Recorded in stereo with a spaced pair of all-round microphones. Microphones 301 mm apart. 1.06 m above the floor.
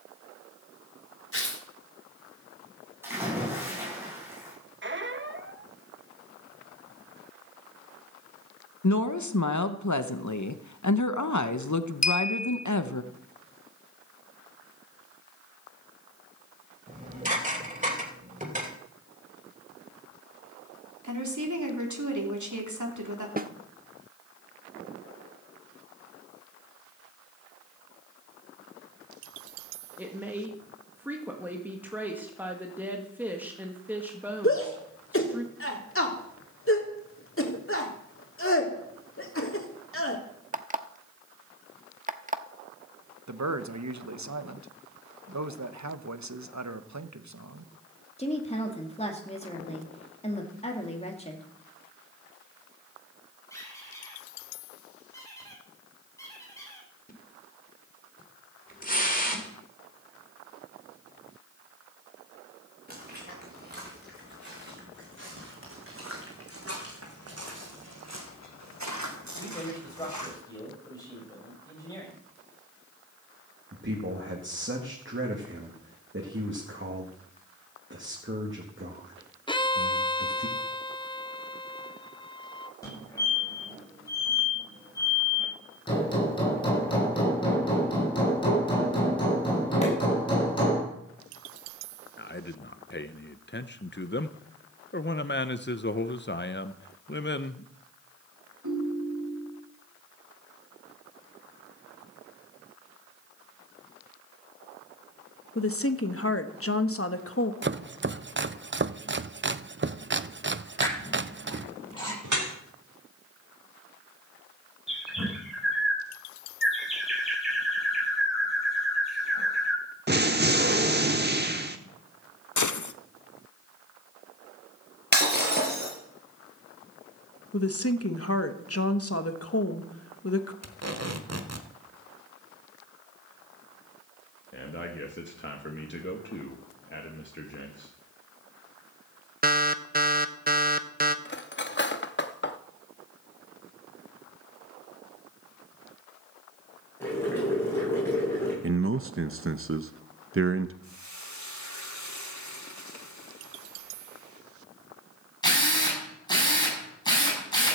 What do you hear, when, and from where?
1.3 s tearing paper: 45° left (ahead or behind), 2.5 m
3.0 s a splash: 10° right (ahead or behind), 8.5 m
4.8 s a squeak: 40° right (ahead or behind), 0.8 m
8.8 s a woman speaking: 70° left (ahead or behind), 0.8 m
12.0 s a clink: 60° left (ahead or behind), 1.2 m
16.9 s dishes clattering: 25° right (ahead or behind), 2.5 m
21.0 s a woman speaking: 75° right (ahead or behind), 3 m
23.4 s a snare drum: 30° right (ahead or behind), 0.9 m
30.0 s a woman speaking: 5° right (ahead or behind), 1.9 m
34.4 s a shout: 45° left (ahead or behind), 3 m
40.5 s an alarm clock: 25° right (ahead or behind), 0.9 m
43.3 s a man speaking: 65° right (ahead or behind), 1.0 m
48.2 s a woman speaking: 20° left (ahead or behind), 2.5 m
53.5 s a squeak: 10° left (ahead or behind), 4.5 m
57.1 s a splash: 30° left (ahead or behind), 2 m
62.9 s footsteps: 30° right (ahead or behind), 6.5 m; by 70.4 s 75° right (ahead or behind), 3.5 m
69.4 s a man speaking: 10° left (ahead or behind), 6 m
73.7 s a man speaking: 40° right (ahead or behind), 1.9 m
79.5 s a violin: 15° left (ahead or behind), 0.6 m
82.8 s a fire alarm: 10° left (ahead or behind), 8.5 m
85.9 s hammering: 15° left (ahead or behind), 7.5 m
89.8 s a pop: 20° left (ahead or behind), 7 m
92.2 s a man speaking: 35° left (ahead or behind), 0.8 m
98.6 s a ringtone: 70° right (ahead or behind), 3.5 m
105.5 s a woman speaking: 45° left (ahead or behind), 1.2 m
107.6 s chopping: 40° right (ahead or behind), 0.5 m
110.8 s a squeak: 15° left (ahead or behind), 9.5 m
112.2 s dripping: 75° right (ahead or behind), 3.5 m
114.9 s a bird: centre (ahead or behind), 7 m
120.1 s an explosion: 35° right (ahead or behind), 1.0 m
122.6 s a gunshot: 75° left (ahead or behind), 0.6 m
125.1 s breaking glass: 35° right (ahead or behind), 5.5 m
127.5 s a woman speaking: 50° left (ahead or behind), 1.3 m
130.6 s tape being pulled: 55° right (ahead or behind), 1.3 m
134.5 s a man speaking: 40° left (ahead or behind), 1.8 m
139.4 s an alarm: 30° right (ahead or behind), 0.7 m
141.2 s cutlery clinking: 40° left (ahead or behind), 0.7 m
147.0 s boiling: 10° left (ahead or behind), 8 m
148.6 s a man speaking: 45° right (ahead or behind), 0.6 m
150.8 s frying: 65° left (ahead or behind), 3 m
155.4 s a drill: 15° left (ahead or behind), 6.5 m